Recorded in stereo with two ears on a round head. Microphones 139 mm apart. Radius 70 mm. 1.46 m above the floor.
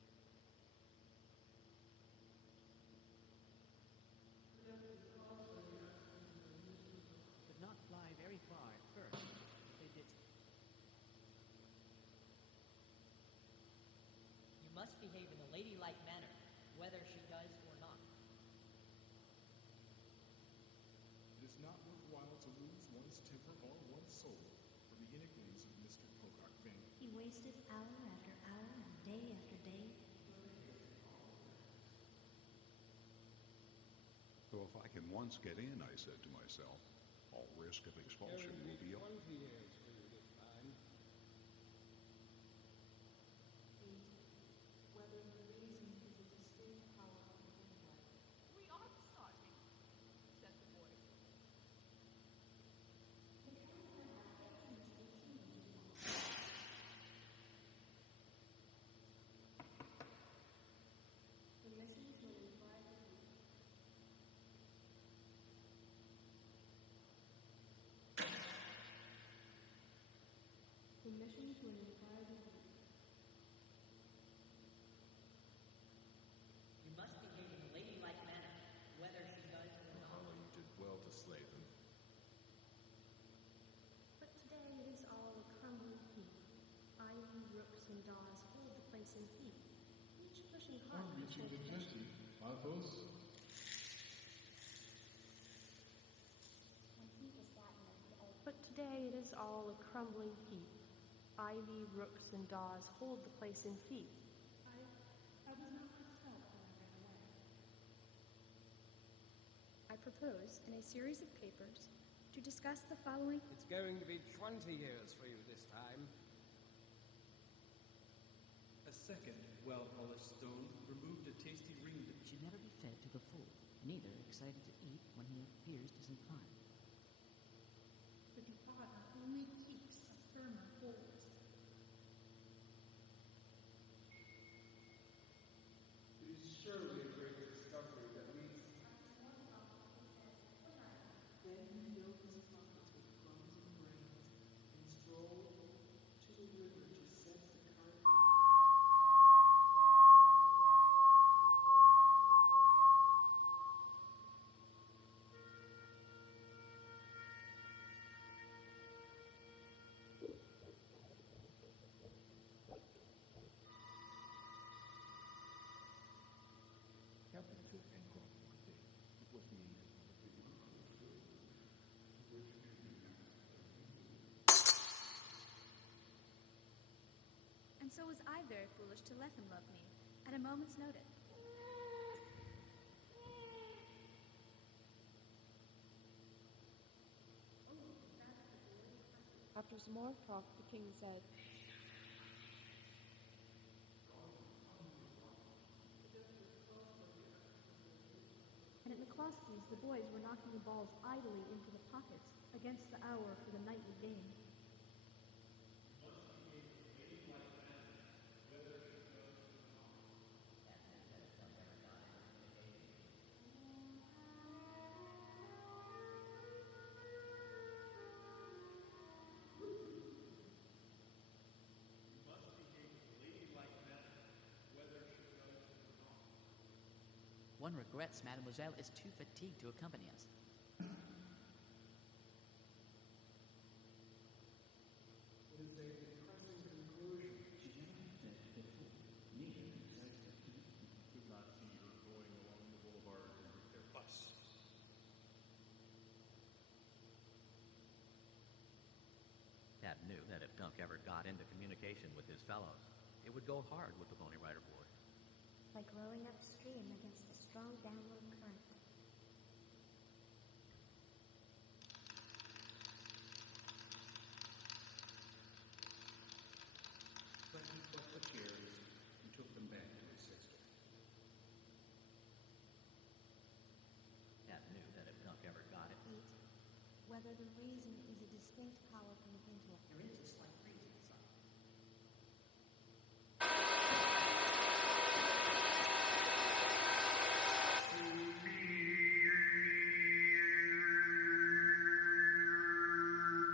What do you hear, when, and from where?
4.5 s a woman speaking: 75° left (ahead or behind), 9.5 m
7.4 s a man speaking: 40° left (ahead or behind), 1.1 m
9.1 s a snare drum: 30° right (ahead or behind), 1.6 m
14.6 s a woman speaking: 35° left (ahead or behind), 1.4 m
21.4 s a man speaking: 65° left (ahead or behind), 1.7 m
27.0 s a woman speaking: 45° left (ahead or behind), 2 m
30.2 s a man speaking: 85° left, 8.5 m
34.5 s a man speaking: 60° left (ahead or behind), 0.8 m
38.0 s a man speaking: 40° left (ahead or behind), 1.0 m
43.8 s a woman speaking: 25° left (ahead or behind), 4.5 m
48.5 s a woman speaking: 5° right (ahead or behind), 1.8 m
53.4 s a woman speaking: 45° right (ahead or behind), 6 m
56.0 s a whoosh: 5° right (ahead or behind), 9.5 m
59.6 s knocking: 20° left (ahead or behind), 1.6 m
61.6 s a woman speaking: 25° right (ahead or behind), 3.5 m
68.2 s a clap: 85° right, 2.5 m
71.0 s a woman speaking: 80° left, 2 m
76.8 s a woman speaking: 75° right (ahead or behind), 3 m
79.9 s a man speaking: 65° left (ahead or behind), 1.4 m
84.2 s a woman speaking: 65° right (ahead or behind), 1.8 m
90.9 s a man speaking: 35° right (ahead or behind), 2.5 m
93.3 s chewing: 65° left (ahead or behind), 5.5 m
97.0 s a woman speaking: 20° left (ahead or behind), 2.5 m
98.5 s a woman speaking: 10° left (ahead or behind), 0.9 m
104.7 s a woman speaking: 45° right (ahead or behind), 2.5 m
109.9 s a woman speaking: 75° left (ahead or behind), 0.8 m
113.5 s a man speaking: 20° left (ahead or behind), 0.7 m
118.8 s a man speaking: 55° left (ahead or behind), 2 m
122.2 s a man speaking: 25° left (ahead or behind), 0.9 m
128.4 s a woman speaking: 55° right (ahead or behind), 2 m
134.1 s a microwave: 45° right (ahead or behind), 2.5 m
136.2 s a woman speaking: 40° left (ahead or behind), 4 m
138.8 s a woman speaking: 70° left (ahead or behind), 8 m
141.4 s a woman speaking: 40° left (ahead or behind), 4.5 m
148.1 s a siren: 45° right (ahead or behind), 2.5 m; by 153.2 s 30° left (ahead or behind), 5 m
155.3 s a flute: 60° left (ahead or behind), 3.5 m
160.2 s scissors: 5° left (ahead or behind), 0.7 m
163.6 s a phone ringing: 55° right (ahead or behind), 5.5 m
167.3 s a man speaking: 10° right (ahead or behind), 1.8 m
170.2 s a man speaking: 60° right (ahead or behind), 5.5 m
174.5 s breaking glass: 15° left (ahead or behind), 0.5 m
177.8 s a woman speaking: 65° left (ahead or behind), 0.7 m
181.2 s a cat meowing: 30° right (ahead or behind), 1.8 m
187.7 s a woman speaking: 75° right (ahead or behind), 3.5 m
189.6 s a woman speaking: 35° right (ahead or behind), 0.6 m
191.3 s whispering: 90° left, 8 m
194.0 s a man speaking: 70° left (ahead or behind), 8.5 m
196.0 s a woman speaking: 65° right (ahead or behind), 4.5 m
198.8 s a woman speaking: 85° left, 0.8 m
205.8 s a woman speaking: 50° left (ahead or behind), 8 m
210.7 s a man speaking: 30° left (ahead or behind), 7.5 m
213.2 s a flute: 20° left (ahead or behind), 9.5 m
219.5 s laughter: 20° left (ahead or behind), 5.5 m
222.1 s a woman speaking: 65° left (ahead or behind), 3.5 m
227.6 s a man speaking: centre (ahead or behind), 0.6 m
230.8 s a snare drum: 60° right (ahead or behind), 3.5 m
235.5 s a man speaking: 15° left (ahead or behind), 4.5 m
237.5 s a man speaking: 45° right (ahead or behind), 3.5 m
241.0 s a man speaking: 5° left (ahead or behind), 2.5 m
243.9 s a man speaking: 20° left (ahead or behind), 1.6 m
249.8 s a man speaking: 75° left (ahead or behind), 0.6 m
255.7 s a woman speaking: 15° left (ahead or behind), 1.4 m
260.6 s ticking: 50° left (ahead or behind), 2.0 m
267.5 s a man speaking: 70° right (ahead or behind), 2 m
274.5 s a man speaking: 50° left (ahead or behind), 1.4 m
276.1 s a woman speaking: 20° left (ahead or behind), 1.2 m
279.9 s a man speaking: 85° left, 3 m
283.4 s a hair dryer: 10° right (ahead or behind), 1.2 m
287.9 s singing: 5° left (ahead or behind), 3 m